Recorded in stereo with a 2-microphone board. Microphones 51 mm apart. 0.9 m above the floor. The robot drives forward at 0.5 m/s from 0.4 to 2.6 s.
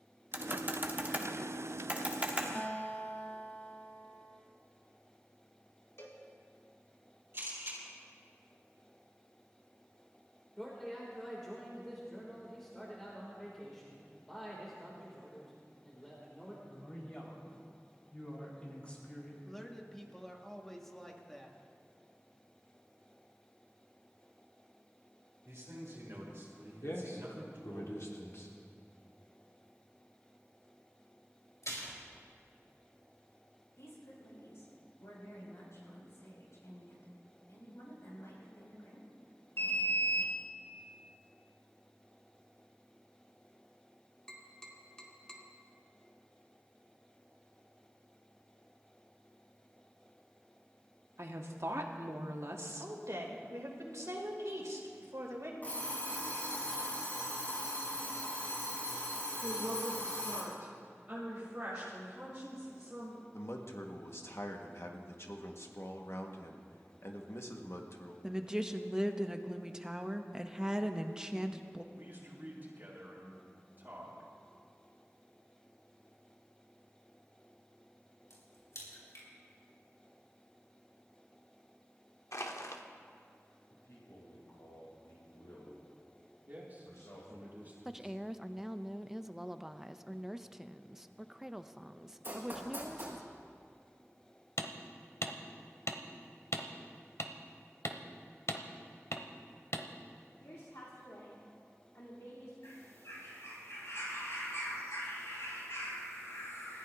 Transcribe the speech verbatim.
Shortly after I joined this journal, he started out on a vacation by his doctor's orders and left no... You're young. You are inexperienced. Learned people are always like that. These things you notice, you yes. see nothing from a distance. These footprints were very much on the stage, and, and one of them might have been Grim. I have thought more or less. All day we have been sailing east for the wind. We woke up smart, unrefreshed, and conscious of some. The Mud Turtle was tired of having the children sprawl around him, and of Missus Mud Turtle. The magician lived in a gloomy tower and had an enchanted book. We used to read together and talk. Such airs are now known as lullabies, or nurse tunes, or cradle songs, of which new versions... Years passed away, and the babies...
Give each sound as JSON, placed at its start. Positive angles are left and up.
{"t": 0.3, "sound": "typing on a keyboard", "side_deg": -40, "distance_m": 1.3}
{"t": 2.5, "sound": "a guitar", "side_deg": 35, "distance_m": 1.1}
{"t": 6.0, "sound": "a cowbell", "side_deg": 55, "distance_m": 2.0}
{"t": 7.3, "sound": "a camera shutter", "side_deg": -45, "distance_m": 5.0}
{"t": 10.6, "sound": "a man speaking", "side_deg": 5, "distance_m": 3.0}
{"t": 16.7, "sound": "a woman speaking", "side_deg": 25, "distance_m": 5.5}
{"t": 19.4, "sound": "a man speaking", "side_deg": 10, "distance_m": 1.8}
{"t": 25.4, "sound": "a man speaking", "side_deg": -40, "distance_m": 4.0}
{"t": 26.8, "sound": "a man speaking", "side_deg": 65, "distance_m": 2.0}
{"t": 31.6, "sound": "a splash", "side_deg": 80, "distance_m": 4.5}
{"t": 33.8, "sound": "a woman speaking", "side_deg": 65, "distance_m": 6.5}
{"t": 39.6, "sound": "an alarm", "side_deg": 55, "distance_m": 3.0}
{"t": 44.3, "sound": "tapping", "side_deg": 15, "distance_m": 2.0}
{"t": 51.2, "sound": "a woman speaking", "side_deg": -65, "distance_m": 1.7}
{"t": 52.8, "sound": "a woman speaking", "side_deg": -75, "distance_m": 3.0}
{"t": 55.6, "sound": "an alarm clock", "side_deg": 35, "distance_m": 5.0}
{"t": 59.4, "sound": "a woman speaking", "side_deg": -25, "distance_m": 5.5}
{"t": 63.3, "sound": "a man speaking", "side_deg": 60, "distance_m": 1.5}
{"t": 68.2, "sound": "a woman speaking", "side_deg": -15, "distance_m": 0.8}
{"t": 71.9, "sound": "a man speaking", "side_deg": -35, "distance_m": 6.5}
{"t": 78.3, "sound": "a crack", "side_deg": 75, "distance_m": 4.5}
{"t": 82.3, "sound": "crushing", "side_deg": 75, "distance_m": 1.1}
{"t": 83.7, "sound": "a man speaking", "side_deg": 85, "distance_m": 3.5}
{"t": 86.5, "sound": "a man speaking", "side_deg": -35, "distance_m": 2.5}
{"t": 87.8, "sound": "a woman speaking", "side_deg": -10, "distance_m": 0.5}
{"t": 92.2, "sound": "running footsteps", "side_deg": -45, "distance_m": 5.0}
{"t": 94.6, "sound": "hammering", "side_deg": 60, "distance_m": 1.1}
{"t": 100.4, "sound": "a woman speaking", "side_deg": 75, "distance_m": 2.5}
{"t": 102.6, "sound": "a bird", "side_deg": 70, "distance_m": 5.0}